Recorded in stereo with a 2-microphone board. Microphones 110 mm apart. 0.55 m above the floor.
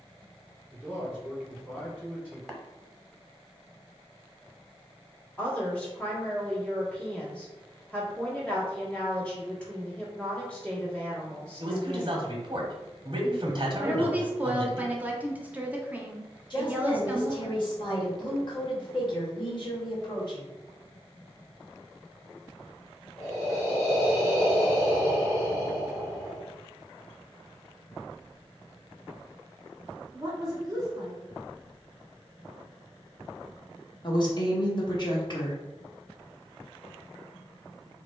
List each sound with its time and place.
0.7 s a man speaking: 10° left (ahead or behind), 1.6 m
2.5 s tapping: 5° left (ahead or behind), 0.7 m
5.4 s a woman speaking: 10° left (ahead or behind), 1.2 m
11.6 s a man speaking: 45° right (ahead or behind), 1.0 m
13.8 s a woman speaking: 15° right (ahead or behind), 0.6 m
16.5 s a woman speaking: 45° left (ahead or behind), 1.5 m
23.2 s breathing: 35° left (ahead or behind), 1.9 m
30.1 s a woman speaking: 30° right (ahead or behind), 1.4 m
34.0 s a woman speaking: 45° left (ahead or behind), 1.0 m